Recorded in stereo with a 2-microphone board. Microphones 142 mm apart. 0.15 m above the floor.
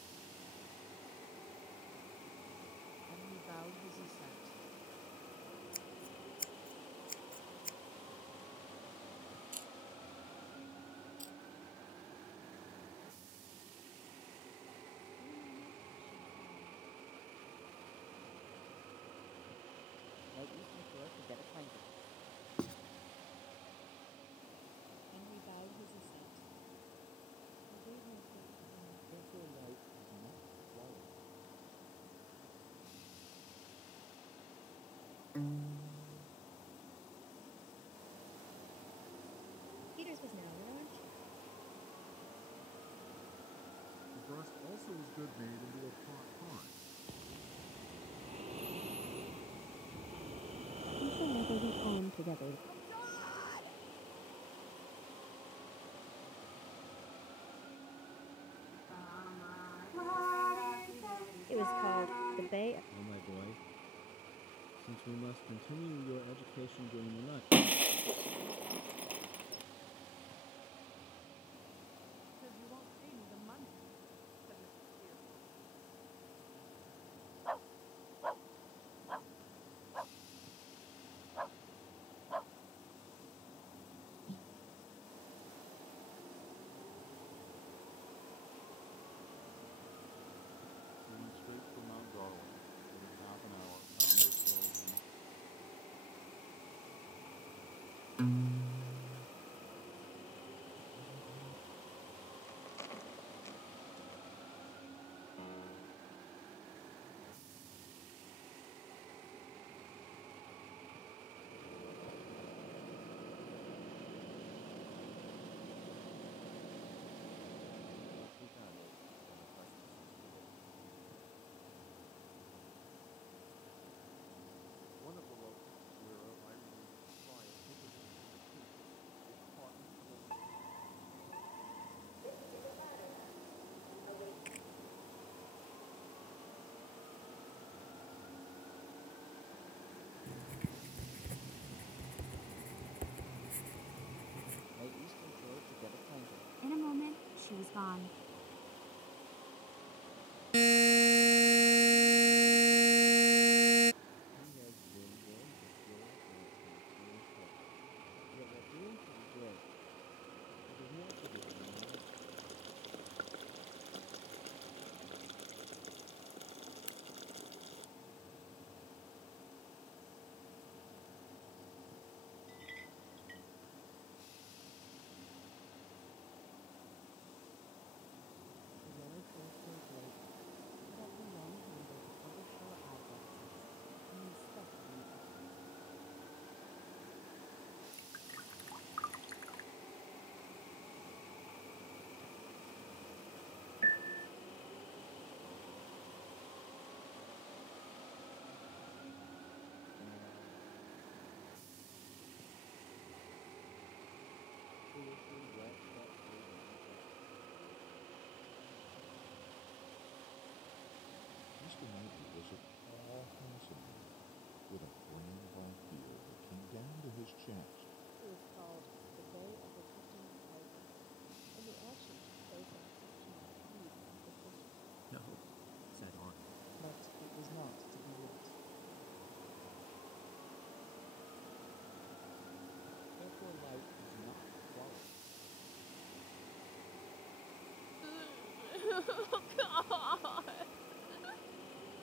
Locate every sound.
3.1 s a woman speaking: centre (ahead or behind)
5.7 s scissors: 80° left
9.5 s a camera shutter: 75° right (ahead or behind)
11.2 s a camera shutter: 65° right (ahead or behind)
15.2 s a woman speaking: 35° left (ahead or behind)
20.3 s a man speaking: 25° right (ahead or behind)
22.6 s writing: 10° left (ahead or behind)
25.1 s a woman speaking: 60° left (ahead or behind)
27.7 s a woman speaking: 70° left (ahead or behind)
29.1 s a man speaking: 40° right (ahead or behind)
35.3 s a guitar: 10° left (ahead or behind)
40.0 s a woman speaking: 55° right (ahead or behind)
44.1 s a man speaking: 20° right (ahead or behind)
47.1 s breathing: 50° right (ahead or behind)
51.0 s a woman speaking: 55° left (ahead or behind)
52.7 s a shout: 30° left (ahead or behind)
58.9 s singing: 20° left (ahead or behind)
61.5 s a woman speaking: 60° left (ahead or behind)
62.9 s a man speaking: 45° left (ahead or behind)
67.5 s breaking glass: 10° right (ahead or behind)
72.3 s a woman speaking: 5° right (ahead or behind)
77.5 s a dog barking: centre (ahead or behind)
84.3 s a snare drum: 50° left (ahead or behind)
91.1 s a man speaking: 45° left (ahead or behind)
94.0 s a bell: 70° right (ahead or behind)
98.2 s a guitar: 10° right (ahead or behind)
100.9 s a phone buzzing: 50° right (ahead or behind)
102.4 s a rattle: 20° left (ahead or behind)
105.4 s a piano: 45° left (ahead or behind)
111.4 s a microwave: 75° left (ahead or behind)
118.4 s a man speaking: 40° left (ahead or behind)
125.0 s a man speaking: 20° left (ahead or behind)
130.3 s a fire alarm: 60° left (ahead or behind)
134.4 s a camera shutter: 70° left (ahead or behind)
140.3 s writing: 80° right
144.7 s a man speaking: 30° right (ahead or behind)
146.6 s a woman speaking: 20° right (ahead or behind)
150.5 s a buzzer: 50° right (ahead or behind)
154.4 s a man speaking: 60° left (ahead or behind)
161.1 s boiling: 50° right (ahead or behind)
166.9 s scissors: 35° right (ahead or behind)
172.5 s a clink: 5° right (ahead or behind)
178.8 s a woman speaking: 15° left (ahead or behind)
187.9 s dripping: 25° left (ahead or behind)
193.8 s a piano: 60° right (ahead or behind)
200.0 s a guitar: 60° left (ahead or behind)
204.9 s a man speaking: 75° left (ahead or behind)
211.6 s a man speaking: 70° left (ahead or behind)
218.2 s a woman speaking: 25° right (ahead or behind)
225.1 s a man speaking: 40° left (ahead or behind)
226.8 s a woman speaking: 60° left (ahead or behind)
233.2 s a man speaking: 50° left (ahead or behind)
238.0 s crying: 10° left (ahead or behind)